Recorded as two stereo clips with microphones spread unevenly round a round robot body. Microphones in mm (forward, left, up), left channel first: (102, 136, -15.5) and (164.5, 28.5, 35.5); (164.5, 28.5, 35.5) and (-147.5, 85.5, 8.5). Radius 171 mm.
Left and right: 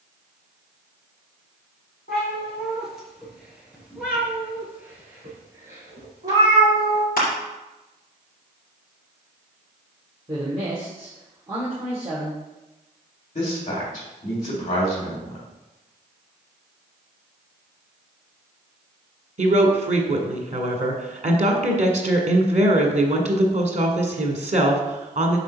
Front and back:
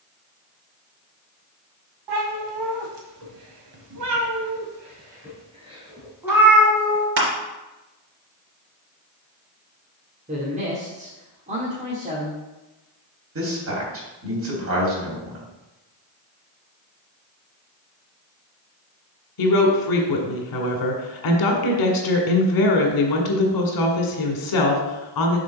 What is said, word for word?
Through the mists on the twenty-seventh. This fact didn't surprise no one. He wrote frequently, however, and Doctor Dexter invariably went to the post office himself on the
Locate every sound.
2.1 s a cat meowing: straight behind, 1.7 m; by 7.1 s 95° right, 2 m
7.2 s crushing: 155° left, 3 m
10.3 s a man speaking: 130° right, 1.3 m
13.3 s a man speaking: 125° left, 3.5 m
19.4 s a woman speaking: 25° right, 1.9 m